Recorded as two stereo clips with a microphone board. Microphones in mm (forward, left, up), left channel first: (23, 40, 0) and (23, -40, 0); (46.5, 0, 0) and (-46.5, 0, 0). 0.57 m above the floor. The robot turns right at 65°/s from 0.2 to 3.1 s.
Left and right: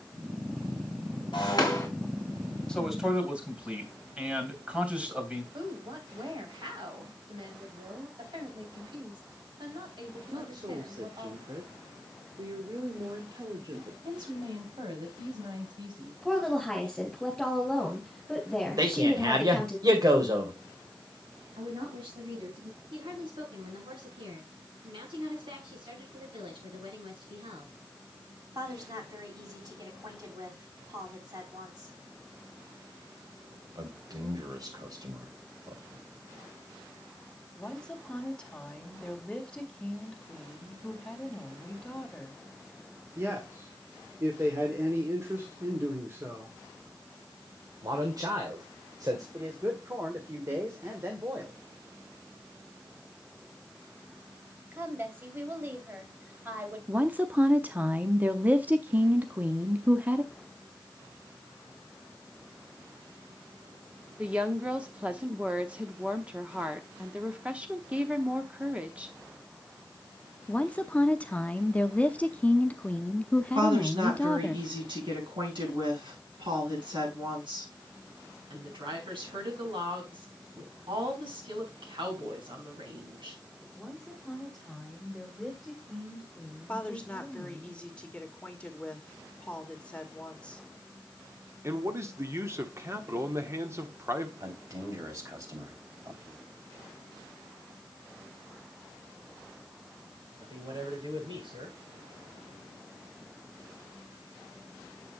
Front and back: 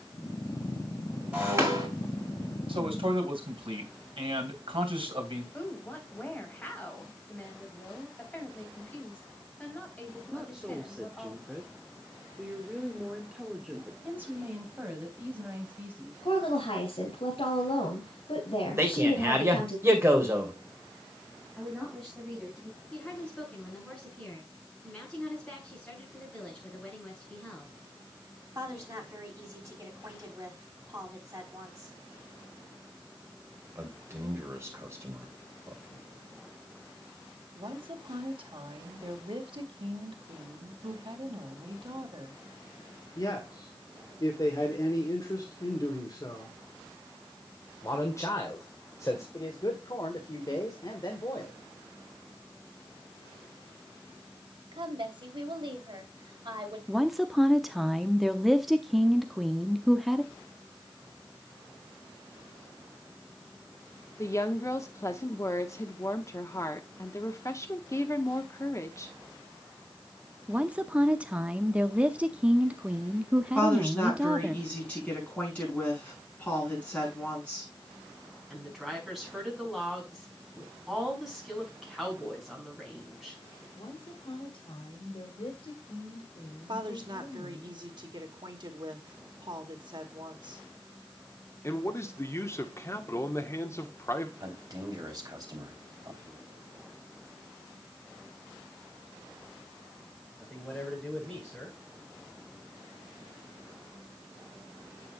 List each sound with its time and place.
1.3 s breaking glass: 110° left, 3 m; by 1.9 s 145° left, 3 m
2.7 s a man speaking: 170° left, 2.5 m; by 5.4 s 165° right, 2.5 m
5.5 s a woman speaking: 75° right, 4 m
10.3 s a woman speaking: 100° right, 1.5 m
14.0 s a woman speaking: 110° right, 4 m
16.2 s a woman speaking: 5° left, 3.5 m
18.8 s a man speaking: 120° right, 3 m
21.5 s a woman speaking: 85° right, 3.5 m
22.9 s a woman speaking: 80° right, 6 m
28.6 s a woman speaking: 125° right, 4.5 m
33.8 s a man speaking: 120° right, 3 m
37.5 s a woman speaking: 170° left, 2 m
43.2 s a man speaking: 40° right, 2.0 m
47.8 s a man speaking: 55° right, 1.8 m
49.3 s a man speaking: 35° right, 1.7 m
54.7 s a woman speaking: 150° right, 2.5 m
56.9 s a woman speaking: 95° right, 0.7 m
64.2 s a woman speaking: 25° right, 0.9 m
70.5 s a woman speaking: 135° left, 0.7 m
73.5 s a woman speaking: 75° right, 6.5 m
78.5 s a woman speaking: 90° right, 5 m
83.7 s a woman speaking: straight ahead, 2.0 m
86.7 s a woman speaking: 165° left, 1.9 m
91.6 s a man speaking: 50° right, 1.3 m
94.4 s a man speaking: 135° right, 3.5 m
100.4 s a man speaking: 80° right, 6.5 m